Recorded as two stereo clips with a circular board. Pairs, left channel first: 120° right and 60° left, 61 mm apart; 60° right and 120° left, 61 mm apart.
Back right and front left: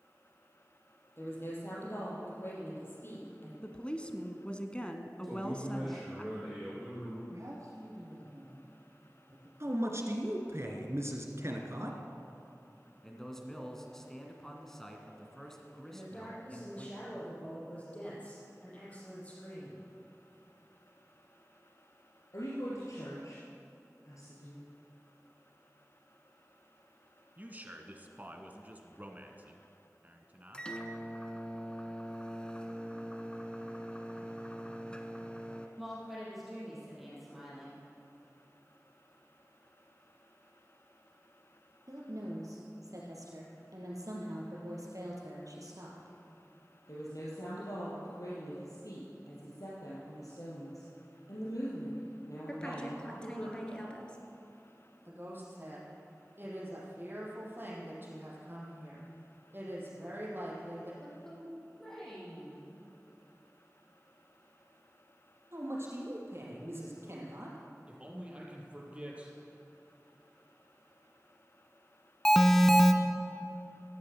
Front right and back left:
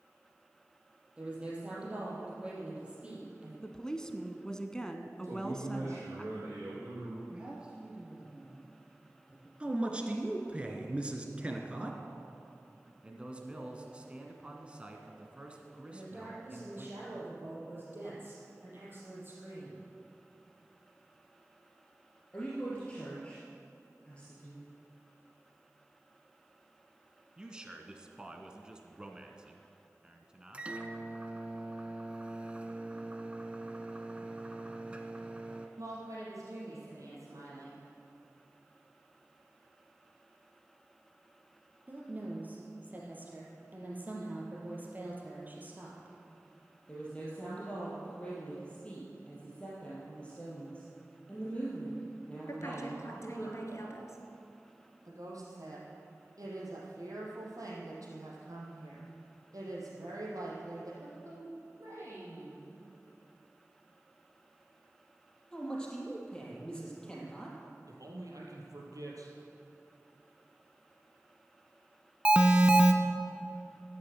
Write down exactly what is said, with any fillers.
There was no sound at all of Waveney to speak. The policeman was again a well-settled man. How much do you pay, Missus Kennicott? And those mills stand upon the site of the first grist mill. The darkness in the shadow of the boat was dense, an excellent screen. Are you going to church? Asked the Duke. You sure this spy wasn't just romancing Harrington Ave? Small credit is due me, said Anne, smiling. Philip knows, said Hester, and then somehow her voice failed her and she stopped. There was no sound at all of Waveney's feet as he sat there on the stones, and the movement now Patrick, what did I break Elvis? The ghost said, "It is a fearful thing that you have come here. It is very likely that it will rain." How much do you pay, Missus Kennicott? If only I can forget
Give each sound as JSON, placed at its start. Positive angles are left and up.
{"t": 1.2, "sound": "a woman speaking", "azimuth_deg": -170, "distance_m": 5.0}
{"t": 3.6, "sound": "a woman speaking", "azimuth_deg": -110, "distance_m": 1.0}
{"t": 5.2, "sound": "a man speaking", "azimuth_deg": 155, "distance_m": 5.5}
{"t": 7.3, "sound": "a woman speaking", "azimuth_deg": 50, "distance_m": 3.0}
{"t": 9.6, "sound": "a man speaking", "azimuth_deg": 55, "distance_m": 1.8}
{"t": 13.0, "sound": "a man speaking", "azimuth_deg": 165, "distance_m": 1.8}
{"t": 15.9, "sound": "a woman speaking", "azimuth_deg": 175, "distance_m": 5.5}
{"t": 22.3, "sound": "a woman speaking", "azimuth_deg": -125, "distance_m": 3.0}
{"t": 27.4, "sound": "a man speaking", "azimuth_deg": 60, "distance_m": 1.2}
{"t": 30.5, "sound": "a microwave", "azimuth_deg": 180, "distance_m": 1.0}
{"t": 35.8, "sound": "a woman speaking", "azimuth_deg": 145, "distance_m": 4.5}
{"t": 41.9, "sound": "a woman speaking", "azimuth_deg": 65, "distance_m": 3.5}
{"t": 46.9, "sound": "a woman speaking", "azimuth_deg": -130, "distance_m": 3.5}
{"t": 52.5, "sound": "a woman speaking", "azimuth_deg": -50, "distance_m": 2.5}
{"t": 55.0, "sound": "a woman speaking", "azimuth_deg": 110, "distance_m": 4.5}
{"t": 61.0, "sound": "a woman speaking", "azimuth_deg": 160, "distance_m": 5.0}
{"t": 65.5, "sound": "a man speaking", "azimuth_deg": 20, "distance_m": 4.0}
{"t": 67.9, "sound": "a man speaking", "azimuth_deg": 130, "distance_m": 3.5}
{"t": 72.2, "sound": "an alarm", "azimuth_deg": 165, "distance_m": 0.9}